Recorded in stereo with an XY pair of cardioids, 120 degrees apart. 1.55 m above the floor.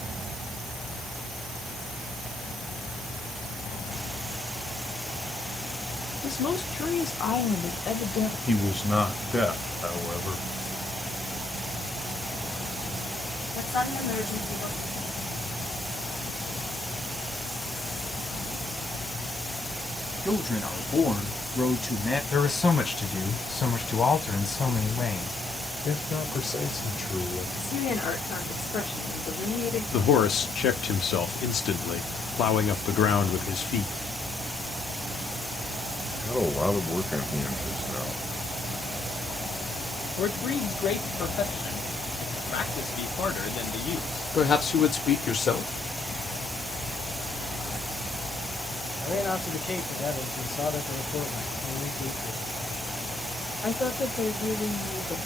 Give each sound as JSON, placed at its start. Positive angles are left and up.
{"t": 6.2, "sound": "a woman speaking", "azimuth_deg": 50, "distance_m": 0.6}
{"t": 8.5, "sound": "a man speaking", "azimuth_deg": 15, "distance_m": 0.6}
{"t": 13.5, "sound": "a woman speaking", "azimuth_deg": 65, "distance_m": 1.1}
{"t": 20.2, "sound": "a man speaking", "azimuth_deg": 15, "distance_m": 0.8}
{"t": 22.3, "sound": "a man speaking", "azimuth_deg": 35, "distance_m": 1.1}
{"t": 25.8, "sound": "a man speaking", "azimuth_deg": 45, "distance_m": 1.0}
{"t": 27.6, "sound": "a woman speaking", "azimuth_deg": 70, "distance_m": 0.9}
{"t": 29.9, "sound": "a man speaking", "azimuth_deg": 65, "distance_m": 0.6}
{"t": 36.1, "sound": "a man speaking", "azimuth_deg": 10, "distance_m": 0.5}
{"t": 40.2, "sound": "a man speaking", "azimuth_deg": 70, "distance_m": 0.5}
{"t": 44.3, "sound": "a man speaking", "azimuth_deg": 45, "distance_m": 0.8}
{"t": 49.0, "sound": "a man speaking", "azimuth_deg": 30, "distance_m": 0.9}
{"t": 53.6, "sound": "a woman speaking", "azimuth_deg": 25, "distance_m": 0.8}